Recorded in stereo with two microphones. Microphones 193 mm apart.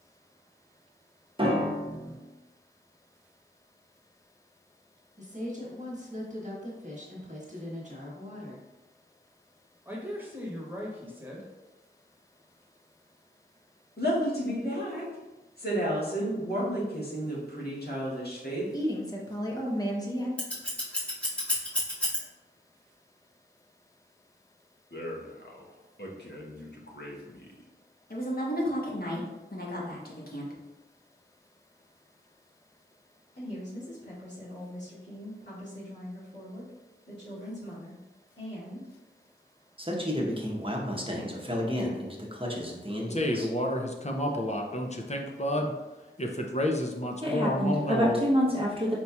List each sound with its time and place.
1.4 s a piano: 25° right (ahead or behind), 0.8 m
5.2 s a woman speaking: 40° right (ahead or behind), 1.2 m
9.8 s a man speaking: 10° right (ahead or behind), 1.1 m
14.0 s a woman speaking: 55° left (ahead or behind), 1.4 m
18.7 s a woman speaking: 20° left (ahead or behind), 0.8 m
20.4 s scissors: 5° left (ahead or behind), 1.3 m
24.9 s a man speaking: 65° left (ahead or behind), 0.9 m
28.1 s a woman speaking: 50° left (ahead or behind), 1.1 m
33.4 s a woman speaking: 70° left (ahead or behind), 2.0 m
39.8 s a man speaking: 25° right (ahead or behind), 0.8 m
43.1 s a man speaking: 35° left (ahead or behind), 0.5 m
47.2 s a woman speaking: 30° right (ahead or behind), 0.7 m